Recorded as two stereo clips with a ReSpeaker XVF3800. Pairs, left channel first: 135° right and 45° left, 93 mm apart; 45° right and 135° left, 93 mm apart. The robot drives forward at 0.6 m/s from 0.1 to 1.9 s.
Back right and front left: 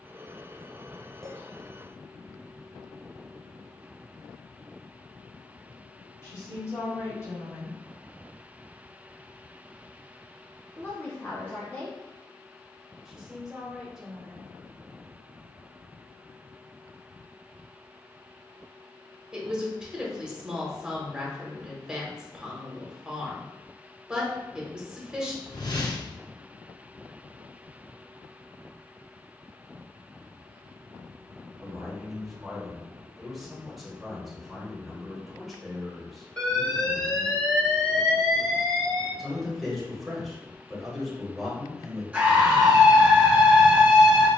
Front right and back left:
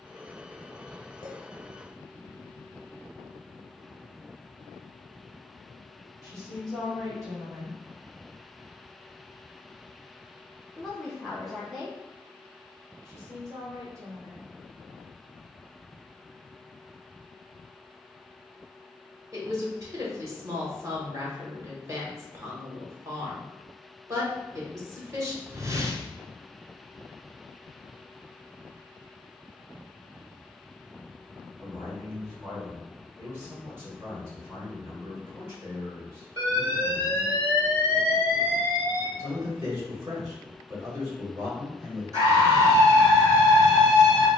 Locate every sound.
1.2 s a clink: 50° right, 0.8 m; by 1.4 s 55° right, 0.7 m
6.2 s a woman speaking: straight behind, 1.7 m
10.8 s a woman speaking: 135° right, 1.4 m
13.1 s a woman speaking: 120° left, 1.0 m
19.3 s a woman speaking: 120° left, 1.0 m
25.5 s a whoosh: 170° right, 0.6 m
31.6 s a man speaking: 130° left, 1.5 m
36.4 s an alarm: 155° left, 1.8 m
39.2 s a man speaking: 135° left, 1.2 m
42.1 s a scream: 110° left, 1.1 m